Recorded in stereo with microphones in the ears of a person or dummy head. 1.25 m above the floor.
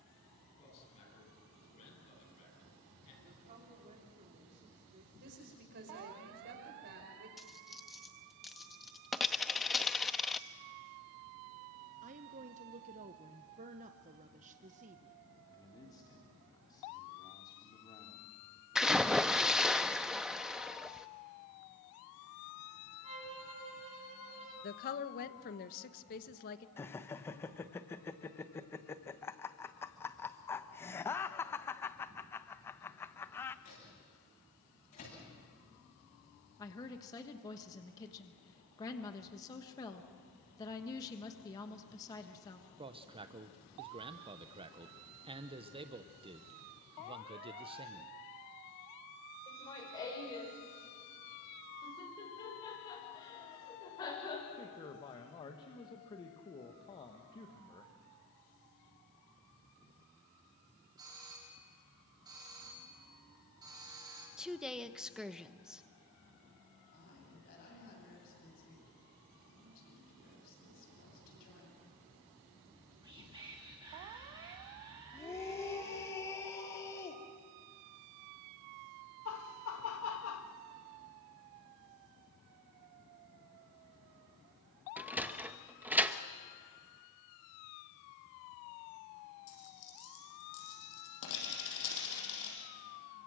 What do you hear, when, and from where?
0.6 s a man speaking: 35° left (ahead or behind), 8.5 m
3.2 s a woman speaking: 35° right (ahead or behind), 3.5 m
5.2 s a woman speaking: 55° right (ahead or behind), 5 m
7.4 s a dropped coin: centre (ahead or behind), 0.6 m
12.0 s a woman speaking: 40° right (ahead or behind), 0.8 m
15.5 s a man speaking: 25° left (ahead or behind), 3 m
18.8 s a splash: 5° right (ahead or behind), 0.6 m
23.0 s a violin: 35° right (ahead or behind), 4 m
24.6 s a woman speaking: 50° left (ahead or behind), 1.2 m
26.8 s laughter: 15° left (ahead or behind), 1.1 m
33.6 s a microwave: 45° left (ahead or behind), 8.5 m
36.6 s a woman speaking: 20° left (ahead or behind), 1.2 m
42.8 s a man speaking: 25° right (ahead or behind), 0.8 m
49.5 s laughter: 25° left (ahead or behind), 5.5 m
54.6 s a man speaking: 30° left (ahead or behind), 1.3 m
61.0 s a doorbell: 20° right (ahead or behind), 5 m
64.4 s a woman speaking: 5° right (ahead or behind), 0.9 m
66.9 s a woman speaking: 55° left (ahead or behind), 9.5 m
72.6 s whispering: 30° right (ahead or behind), 1.9 m
75.1 s a scream: 15° left (ahead or behind), 2.5 m
79.2 s laughter: 80° left, 1.9 m
85.0 s a sliding door: 10° right (ahead or behind), 0.9 m
89.5 s a dropped coin: 80° left, 7 m